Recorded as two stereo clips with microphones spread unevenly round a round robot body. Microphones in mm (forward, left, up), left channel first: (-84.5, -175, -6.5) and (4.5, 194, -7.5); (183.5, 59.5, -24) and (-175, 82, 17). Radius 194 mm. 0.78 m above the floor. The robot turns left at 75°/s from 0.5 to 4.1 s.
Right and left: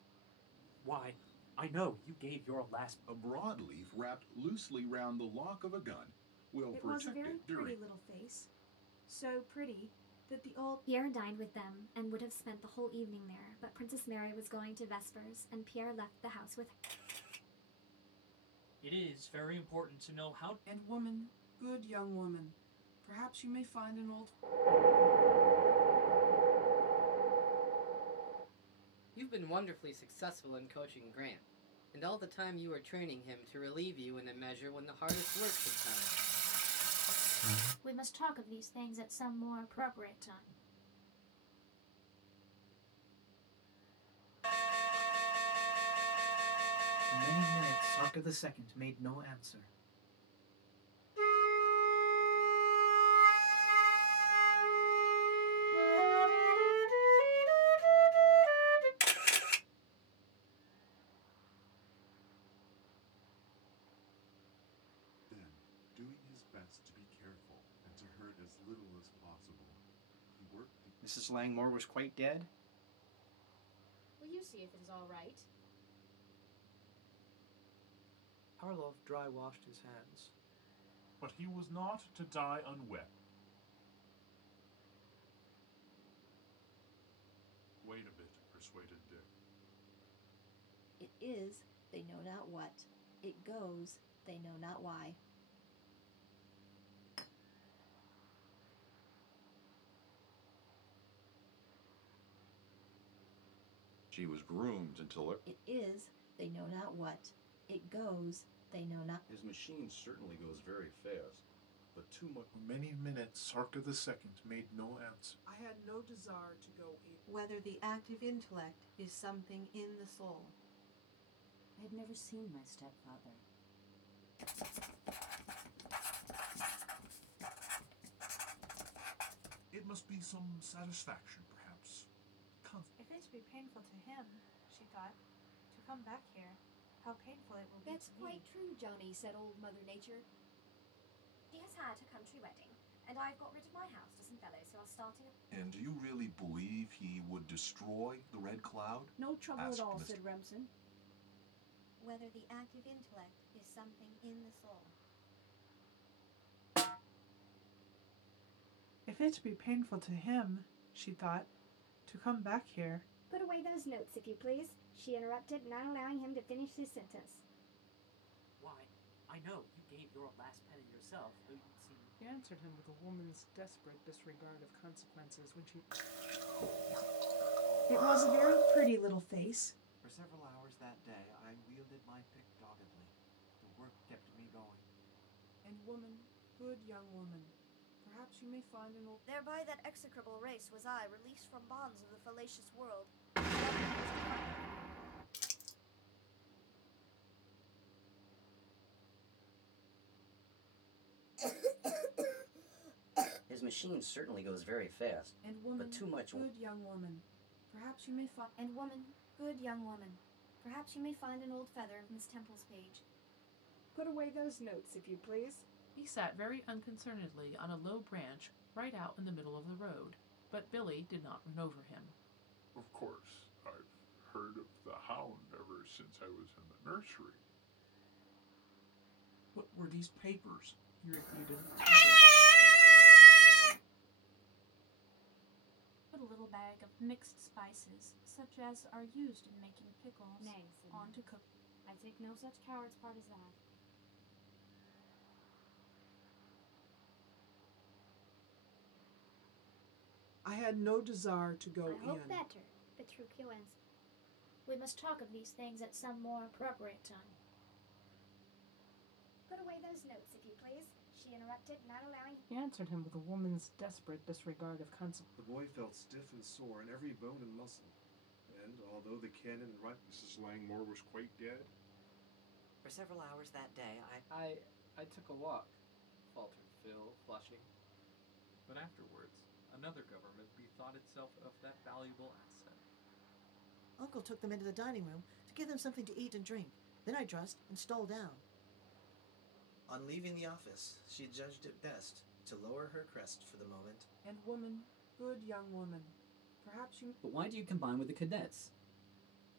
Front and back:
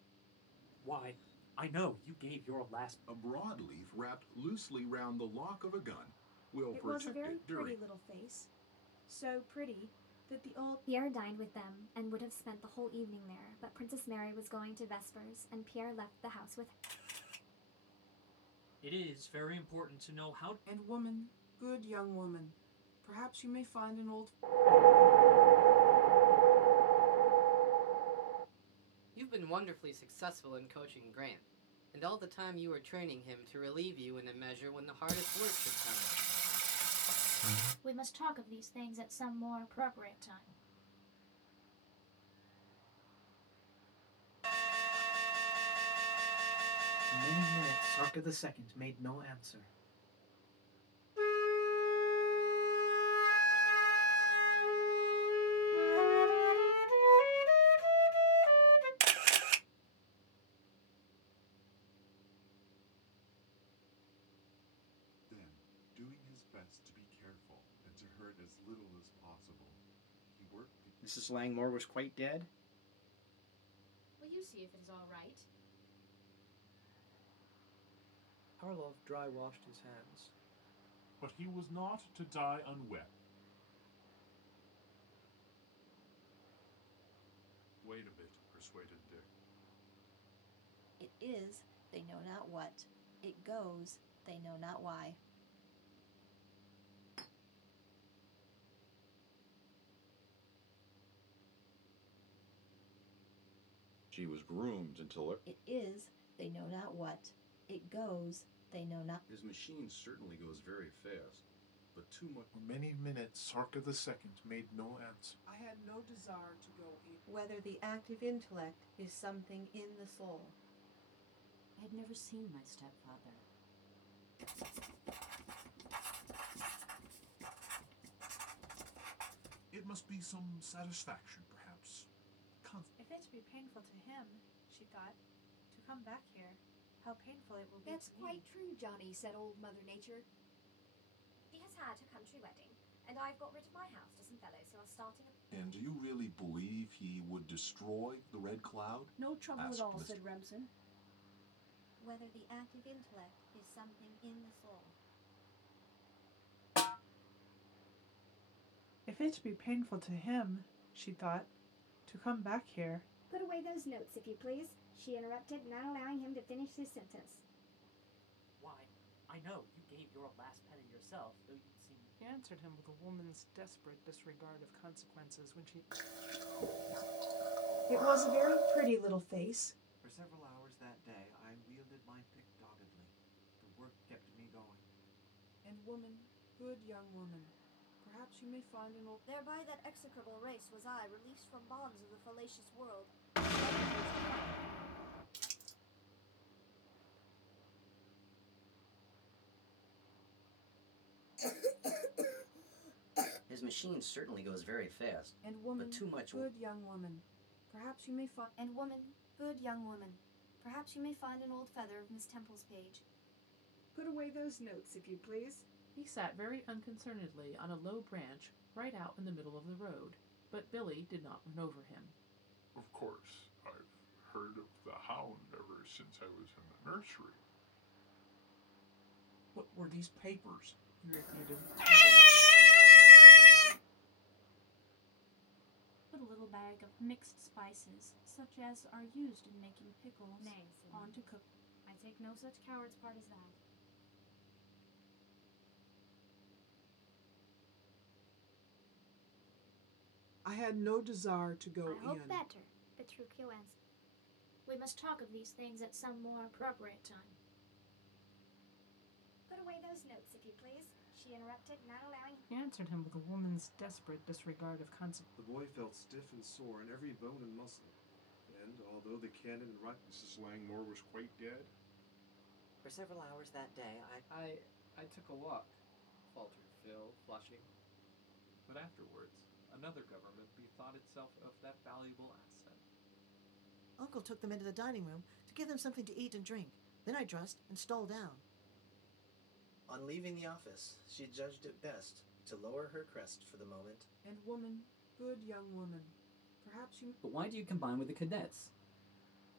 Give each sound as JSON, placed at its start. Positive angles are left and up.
{"t": 0.8, "sound": "a man speaking", "azimuth_deg": 70, "distance_m": 0.6}
{"t": 3.1, "sound": "a man speaking", "azimuth_deg": 85, "distance_m": 1.3}
{"t": 6.7, "sound": "a woman speaking", "azimuth_deg": -75, "distance_m": 0.8}
{"t": 10.9, "sound": "a woman speaking", "azimuth_deg": -70, "distance_m": 0.7}
{"t": 16.8, "sound": "a camera shutter", "azimuth_deg": -10, "distance_m": 1.5}
{"t": 18.8, "sound": "a man speaking", "azimuth_deg": -20, "distance_m": 1.4}
{"t": 20.7, "sound": "a woman speaking", "azimuth_deg": 10, "distance_m": 1.4}
{"t": 24.4, "sound": "a whoosh", "azimuth_deg": 145, "distance_m": 0.5}
{"t": 29.2, "sound": "a man speaking", "azimuth_deg": -155, "distance_m": 0.7}
{"t": 35.1, "sound": "singing", "azimuth_deg": 130, "distance_m": 0.7}
{"t": 37.8, "sound": "a woman speaking", "azimuth_deg": -85, "distance_m": 1.3}
{"t": 44.4, "sound": "an alarm", "azimuth_deg": -60, "distance_m": 1.1}
{"t": 47.1, "sound": "a man speaking", "azimuth_deg": -75, "distance_m": 1.1}
{"t": 51.2, "sound": "a flute", "azimuth_deg": -80, "distance_m": 1.1}
{"t": 55.7, "sound": "a flute", "azimuth_deg": 25, "distance_m": 1.0}
{"t": 59.0, "sound": "a camera shutter", "azimuth_deg": -165, "distance_m": 0.6}
{"t": 65.3, "sound": "a man speaking", "azimuth_deg": 10, "distance_m": 1.3}
{"t": 71.0, "sound": "a man speaking", "azimuth_deg": 35, "distance_m": 0.6}
{"t": 74.2, "sound": "a woman speaking", "azimuth_deg": -5, "distance_m": 1.3}
{"t": 78.6, "sound": "a man speaking", "azimuth_deg": 110, "distance_m": 0.6}
{"t": 81.2, "sound": "a man speaking", "azimuth_deg": -10, "distance_m": 1.5}
{"t": 87.8, "sound": "a man speaking", "azimuth_deg": 25, "distance_m": 0.9}
{"t": 91.0, "sound": "a woman speaking", "azimuth_deg": -170, "distance_m": 0.5}
{"t": 97.2, "sound": "a clink", "azimuth_deg": -100, "distance_m": 0.9}
{"t": 104.1, "sound": "a man speaking", "azimuth_deg": 100, "distance_m": 0.5}
{"t": 105.5, "sound": "a woman speaking", "azimuth_deg": 25, "distance_m": 0.7}
{"t": 109.3, "sound": "a man speaking", "azimuth_deg": -40, "distance_m": 1.0}
{"t": 112.5, "sound": "a man speaking", "azimuth_deg": 20, "distance_m": 1.0}
{"t": 115.5, "sound": "a woman speaking", "azimuth_deg": -60, "distance_m": 1.3}
{"t": 117.3, "sound": "a woman speaking", "azimuth_deg": 85, "distance_m": 1.1}
{"t": 121.8, "sound": "a woman speaking", "azimuth_deg": 175, "distance_m": 1.2}
{"t": 124.4, "sound": "writing", "azimuth_deg": -110, "distance_m": 0.8}
{"t": 129.7, "sound": "a man speaking", "azimuth_deg": 80, "distance_m": 1.4}
{"t": 133.0, "sound": "a woman speaking", "azimuth_deg": 25, "distance_m": 1.1}
{"t": 137.8, "sound": "a woman speaking", "azimuth_deg": 20, "distance_m": 0.6}
{"t": 141.5, "sound": "a woman speaking", "azimuth_deg": -80, "distance_m": 1.3}
{"t": 145.5, "sound": "a man speaking", "azimuth_deg": 65, "distance_m": 1.2}
{"t": 149.2, "sound": "a woman speaking", "azimuth_deg": 125, "distance_m": 1.0}
{"t": 152.0, "sound": "a woman speaking", "azimuth_deg": 65, "distance_m": 1.1}
{"t": 156.8, "sound": "a snare drum", "azimuth_deg": -10, "distance_m": 1.3}
{"t": 159.1, "sound": "a woman speaking", "azimuth_deg": 75, "distance_m": 0.5}
{"t": 163.3, "sound": "a woman speaking", "azimuth_deg": -40, "distance_m": 0.7}
{"t": 168.6, "sound": "a man speaking", "azimuth_deg": 85, "distance_m": 1.2}
{"t": 172.2, "sound": "a woman speaking", "azimuth_deg": -160, "distance_m": 0.7}
{"t": 175.9, "sound": "chewing", "azimuth_deg": 95, "distance_m": 0.8}
{"t": 177.9, "sound": "a woman speaking", "azimuth_deg": -120, "distance_m": 1.1}
{"t": 180.0, "sound": "a man speaking", "azimuth_deg": -80, "distance_m": 1.4}
{"t": 185.6, "sound": "a woman speaking", "azimuth_deg": 10, "distance_m": 0.6}
{"t": 189.3, "sound": "a woman speaking", "azimuth_deg": 70, "distance_m": 0.6}
{"t": 193.4, "sound": "an explosion", "azimuth_deg": -10, "distance_m": 0.8}
{"t": 195.3, "sound": "crumpling", "azimuth_deg": -120, "distance_m": 0.7}
{"t": 201.4, "sound": "a cough", "azimuth_deg": -10, "distance_m": 0.5}
{"t": 203.5, "sound": "a man speaking", "azimuth_deg": 150, "distance_m": 1.0}
{"t": 205.4, "sound": "a woman speaking", "azimuth_deg": 25, "distance_m": 0.6}
{"t": 208.6, "sound": "a woman speaking", "azimuth_deg": -10, "distance_m": 1.4}
{"t": 213.9, "sound": "a woman speaking", "azimuth_deg": -40, "distance_m": 0.9}
{"t": 216.0, "sound": "a woman speaking", "azimuth_deg": -100, "distance_m": 0.6}
{"t": 222.8, "sound": "a man speaking", "azimuth_deg": 5, "distance_m": 1.2}
{"t": 229.6, "sound": "a woman speaking", "azimuth_deg": -120, "distance_m": 0.9}
{"t": 231.1, "sound": "a cat meowing", "azimuth_deg": -40, "distance_m": 1.0}
{"t": 236.1, "sound": "a woman speaking", "azimuth_deg": 70, "distance_m": 1.3}
{"t": 240.4, "sound": "a woman speaking", "azimuth_deg": 10, "distance_m": 0.7}
{"t": 250.4, "sound": "a woman speaking", "azimuth_deg": 115, "distance_m": 0.5}
{"t": 251.9, "sound": "a woman speaking", "azimuth_deg": 140, "distance_m": 0.6}
{"t": 254.7, "sound": "a woman speaking", "azimuth_deg": -145, "distance_m": 0.9}
{"t": 259.5, "sound": "a woman speaking", "azimuth_deg": -25, "distance_m": 1.3}
{"t": 262.5, "sound": "a woman speaking", "azimuth_deg": 0, "distance_m": 0.7}
{"t": 265.4, "sound": "a man speaking", "azimuth_deg": 25, "distance_m": 1.2}
{"t": 270.1, "sound": "a man speaking", "azimuth_deg": 125, "distance_m": 1.1}
{"t": 272.8, "sound": "a man speaking", "azimuth_deg": 65, "distance_m": 0.9}
{"t": 274.3, "sound": "a man speaking", "azimuth_deg": 20, "distance_m": 0.8}
{"t": 278.7, "sound": "a man speaking", "azimuth_deg": -95, "distance_m": 0.6}
{"t": 284.0, "sound": "a man speaking", "azimuth_deg": 130, "distance_m": 0.5}
{"t": 289.9, "sound": "a man speaking", "azimuth_deg": -80, "distance_m": 1.2}
{"t": 294.2, "sound": "a woman speaking", "azimuth_deg": -30, "distance_m": 0.8}
{"t": 297.2, "sound": "a man speaking", "azimuth_deg": 50, "distance_m": 0.5}